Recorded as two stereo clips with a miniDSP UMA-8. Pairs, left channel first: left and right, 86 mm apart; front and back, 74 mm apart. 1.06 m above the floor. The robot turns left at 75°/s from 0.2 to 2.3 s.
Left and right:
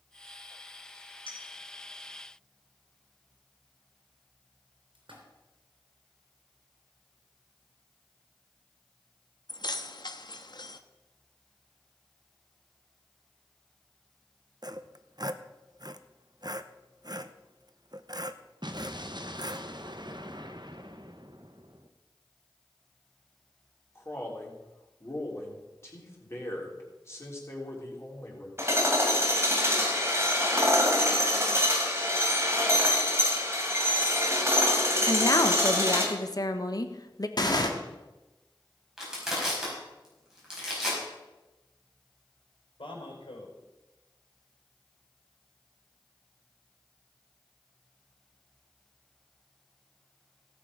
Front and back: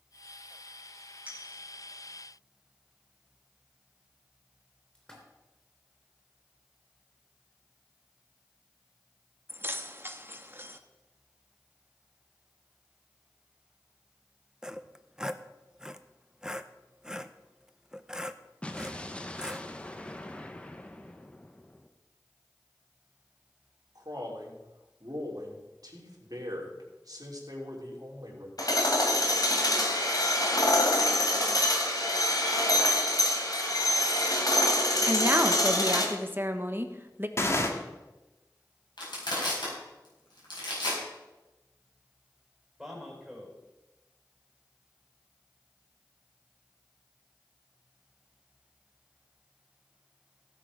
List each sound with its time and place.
1.3 s a clink: 110° left, 4 m; by 1.4 s 100° left, 4 m
5.0 s a splash: 80° right, 3.5 m
9.5 s keys jangling: 120° left, 0.8 m
14.6 s sawing: 100° right, 0.6 m
18.6 s an explosion: 75° right, 0.9 m
23.9 s a man speaking: 150° left, 3 m
28.6 s hammering: 30° right, 2.5 m
35.1 s a woman speaking: 125° left, 1.1 m
37.4 s tearing paper: 50° left, 1.4 m
39.0 s crushing: 5° right, 5.5 m
42.8 s a man speaking: 95° left, 4.5 m